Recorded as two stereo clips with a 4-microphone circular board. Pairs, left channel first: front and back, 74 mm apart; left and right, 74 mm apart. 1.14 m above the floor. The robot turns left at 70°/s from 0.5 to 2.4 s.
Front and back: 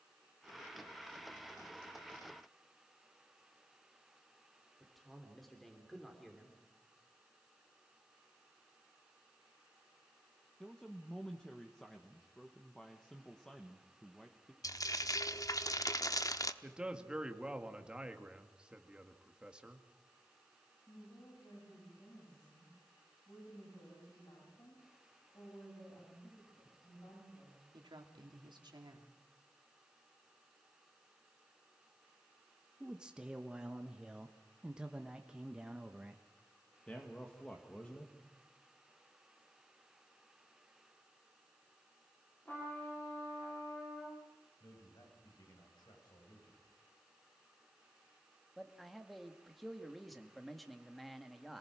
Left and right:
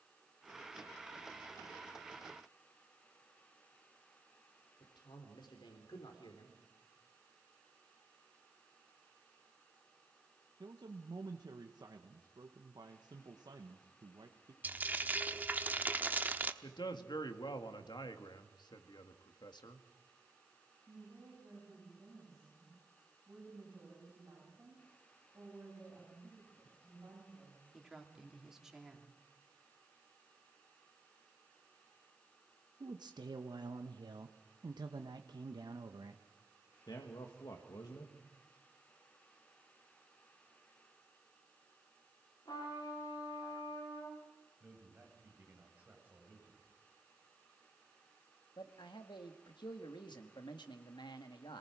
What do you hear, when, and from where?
4.8 s a man speaking: 85° left, 3 m
10.6 s a man speaking: 80° right, 1.4 m
14.6 s frying: 30° right, 1.0 m
16.6 s a man speaking: 100° left, 2.0 m
20.9 s a woman speaking: 35° right, 9 m
27.7 s a woman speaking: 175° right, 3 m
32.8 s a man speaking: 100° right, 1.1 m
36.9 s a man speaking: 70° left, 1.9 m
42.5 s a trumpet: 60° left, 9.5 m
44.6 s a man speaking: 20° right, 7 m
48.6 s a man speaking: 90° left, 1.7 m